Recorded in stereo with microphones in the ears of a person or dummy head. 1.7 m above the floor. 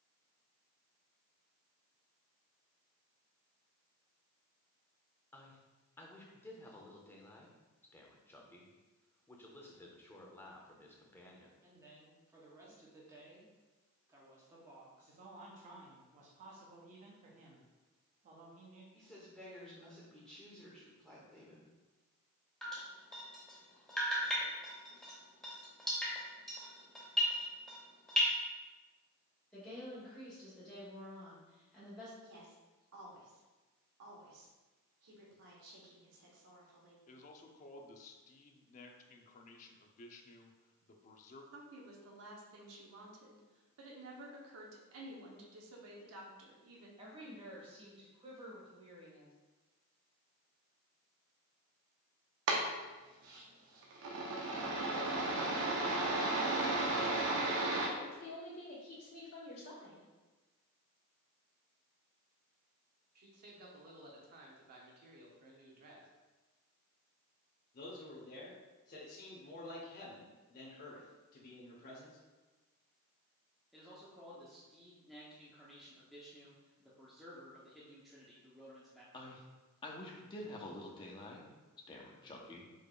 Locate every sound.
5.3 s a man speaking: 15° left (ahead or behind), 0.7 m
11.6 s a woman speaking: 15° right (ahead or behind), 1.0 m
15.1 s a man speaking: 35° right (ahead or behind), 0.6 m
18.9 s a woman speaking: 5° left (ahead or behind), 1.0 m
22.6 s dripping: 5° left (ahead or behind), 0.6 m
29.5 s a woman speaking: 5° left (ahead or behind), 2 m
32.2 s a woman speaking: 70° right (ahead or behind), 1.6 m
37.1 s a man speaking: 40° left (ahead or behind), 0.7 m
41.5 s a woman speaking: 75° right (ahead or behind), 0.9 m
47.0 s a woman speaking: 30° right (ahead or behind), 1.7 m
52.5 s boiling: 65° right (ahead or behind), 0.8 m
58.0 s a woman speaking: 65° left (ahead or behind), 1.6 m
63.1 s a man speaking: 50° right (ahead or behind), 1.0 m
67.7 s a man speaking: 50° left (ahead or behind), 1.1 m
73.7 s a man speaking: centre (ahead or behind), 0.8 m
79.1 s a man speaking: 25° left (ahead or behind), 0.9 m